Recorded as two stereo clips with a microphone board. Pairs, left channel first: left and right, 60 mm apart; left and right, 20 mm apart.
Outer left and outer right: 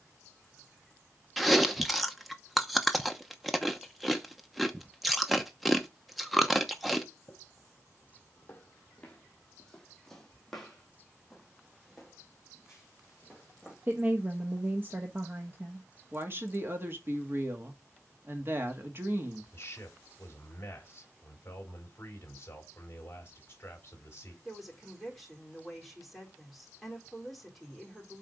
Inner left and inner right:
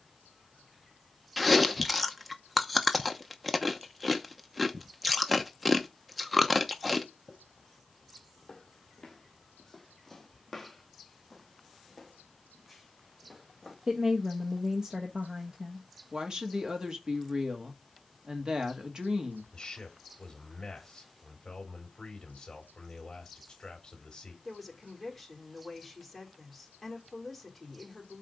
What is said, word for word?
It made room, and Marine started behind him. Why should the others be real, and that a dream? The ship was a mess when Feldman freed himself from the elastic straps of the seat. There was a conviction in the way she said this, and a felicity in her belief.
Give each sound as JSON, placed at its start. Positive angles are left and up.
{"t": 1.4, "sound": "chewing", "side_deg": 0, "distance_m": 0.9}
{"t": 7.3, "sound": "footsteps", "side_deg": 45, "distance_m": 1.8}
{"t": 13.9, "sound": "a woman speaking", "side_deg": -40, "distance_m": 1.0}
{"t": 16.1, "sound": "a woman speaking", "side_deg": -40, "distance_m": 1.7}
{"t": 19.5, "sound": "a man speaking", "side_deg": 45, "distance_m": 3.5}
{"t": 24.4, "sound": "a woman speaking", "side_deg": 5, "distance_m": 3.5}